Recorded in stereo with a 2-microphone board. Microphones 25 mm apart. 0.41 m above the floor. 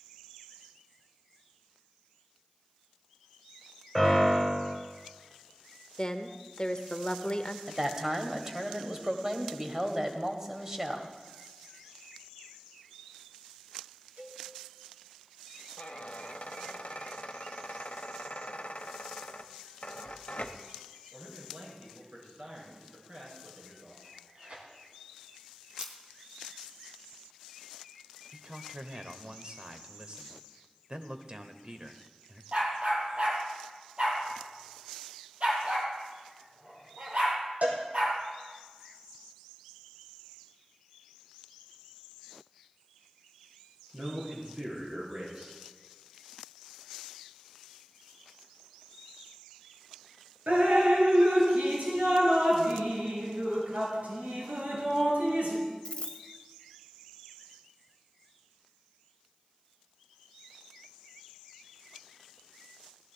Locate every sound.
4.0 s a piano: 5° right (ahead or behind), 7 m
6.0 s a woman speaking: 35° left (ahead or behind), 0.9 m
7.7 s a man speaking: 20° right (ahead or behind), 1.6 m
14.2 s a cowbell: 65° right (ahead or behind), 2 m
15.8 s a squeak: 60° left (ahead or behind), 0.9 m
21.1 s a man speaking: 45° right (ahead or behind), 6.5 m
24.1 s tearing paper: 45° right (ahead or behind), 2.5 m
25.8 s a camera shutter: 25° right (ahead or behind), 2 m
28.3 s a man speaking: 40° right (ahead or behind), 1.2 m
32.5 s a dog barking: 50° right (ahead or behind), 4 m
37.6 s a cowbell: 80° right, 3.5 m
43.9 s a man speaking: 40° right (ahead or behind), 6.5 m
50.5 s dripping: 75° right (ahead or behind), 4 m
55.9 s a dropped coin: 40° left (ahead or behind), 0.9 m